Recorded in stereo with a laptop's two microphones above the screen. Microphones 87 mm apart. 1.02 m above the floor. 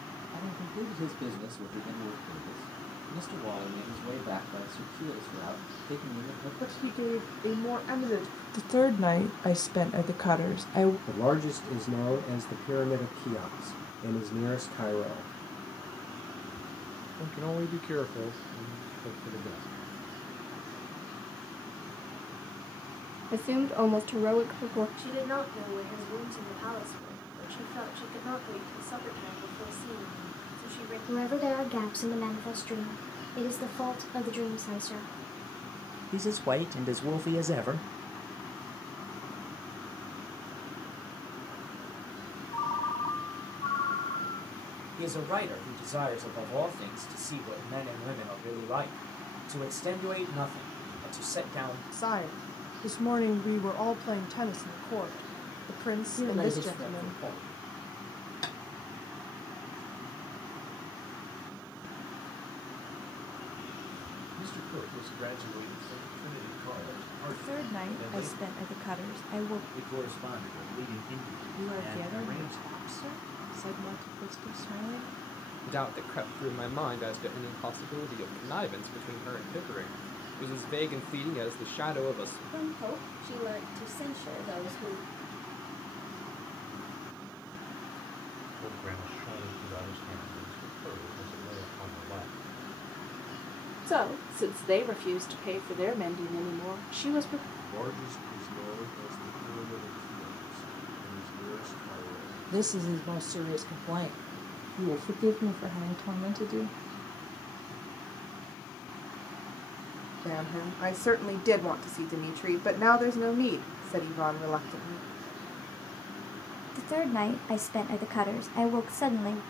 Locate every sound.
0.3 s a man speaking: 70° right (ahead or behind), 1.7 m
6.6 s a woman speaking: 45° left (ahead or behind), 1.3 m
8.5 s a woman speaking: 50° left (ahead or behind), 0.7 m
11.1 s a man speaking: 40° left (ahead or behind), 0.9 m
17.2 s a man speaking: 10° left (ahead or behind), 0.7 m
23.3 s a woman speaking: 25° right (ahead or behind), 0.5 m
25.0 s a woman speaking: 25° right (ahead or behind), 3 m
31.1 s a woman speaking: 15° left (ahead or behind), 1.3 m
36.1 s a man speaking: 30° right (ahead or behind), 0.5 m
42.5 s a ringtone: 90° left, 0.8 m
45.0 s a man speaking: 40° right (ahead or behind), 2.5 m
51.9 s a woman speaking: 50° left (ahead or behind), 0.5 m
56.2 s a man speaking: 40° left (ahead or behind), 1.3 m
58.4 s tapping: 40° left (ahead or behind), 1.2 m
64.4 s a man speaking: 65° right (ahead or behind), 2 m
67.3 s a woman speaking: 5° right (ahead or behind), 0.7 m
69.7 s a man speaking: 25° right (ahead or behind), 1.3 m
71.6 s a woman speaking: 35° right (ahead or behind), 0.9 m
75.7 s a man speaking: 20° left (ahead or behind), 0.6 m
82.5 s a woman speaking: 30° right (ahead or behind), 1.9 m
88.6 s a man speaking: 20° right (ahead or behind), 3 m
93.9 s a woman speaking: 15° right (ahead or behind), 2.5 m
97.6 s a man speaking: centre (ahead or behind), 2.5 m
102.5 s a woman speaking: 50° right (ahead or behind), 0.8 m
104.8 s a woman speaking: 50° right (ahead or behind), 1.0 m
110.2 s a woman speaking: 35° left (ahead or behind), 1.3 m
116.8 s a woman speaking: 30° left (ahead or behind), 1.1 m